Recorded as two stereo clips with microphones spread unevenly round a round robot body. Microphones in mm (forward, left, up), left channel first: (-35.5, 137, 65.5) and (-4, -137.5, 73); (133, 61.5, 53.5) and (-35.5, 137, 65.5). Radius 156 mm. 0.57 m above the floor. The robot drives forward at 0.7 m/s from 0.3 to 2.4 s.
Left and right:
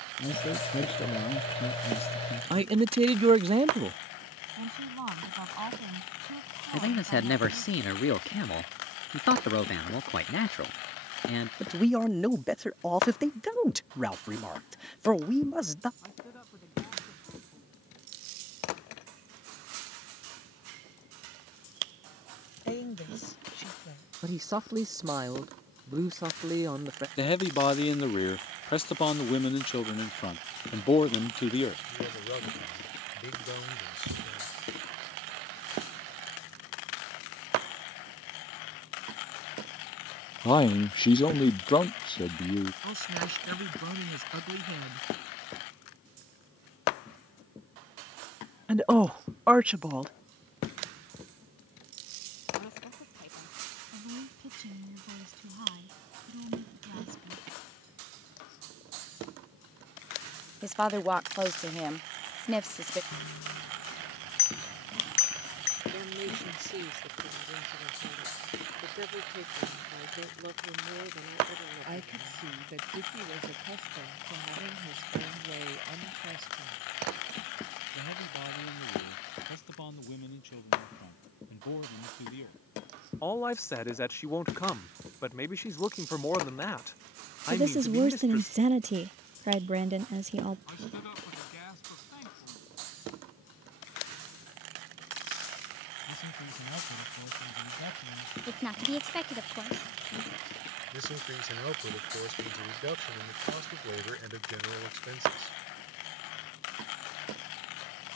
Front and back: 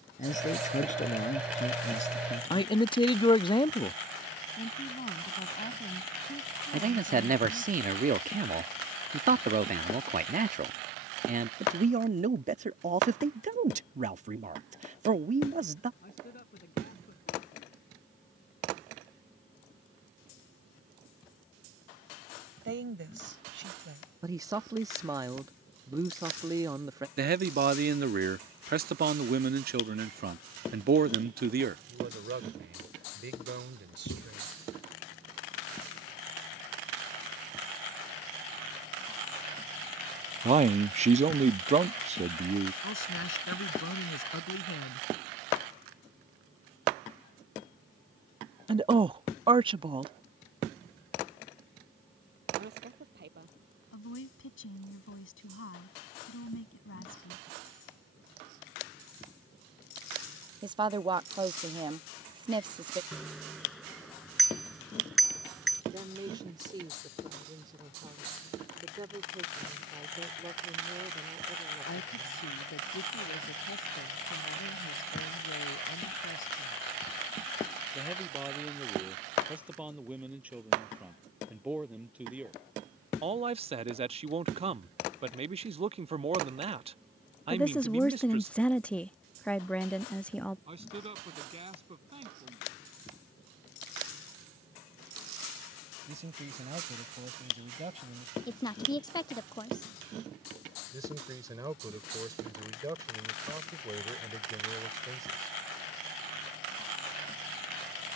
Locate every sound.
0.2 s a man speaking: 25° left
2.5 s a man speaking: 35° right
4.6 s a woman speaking: 90° right
6.7 s a man speaking: 120° left
11.6 s a man speaking: 175° right
16.0 s a man speaking: 10° left
22.6 s a woman speaking: 145° left
24.2 s a man speaking: 150° right
27.2 s a man speaking: 160° left
31.9 s a man speaking: 140° left
34.0 s a thud: 65° right
40.4 s a man speaking: 150° left
42.8 s a man speaking: 35° right
48.7 s a woman speaking: 170° right
52.6 s a woman speaking: 130° left
53.9 s a woman speaking: 35° right
60.6 s a woman speaking: 170° right
63.1 s a bicycle bell: 65° left
65.9 s a woman speaking: 130° right
71.9 s a woman speaking: 20° right
78.0 s a man speaking: 75° left
83.2 s a man speaking: 165° left
87.5 s a woman speaking: 85° right
90.7 s a man speaking: 100° left
96.1 s a man speaking: 105° left
98.5 s a woman speaking: 10° left
100.9 s a man speaking: 130° right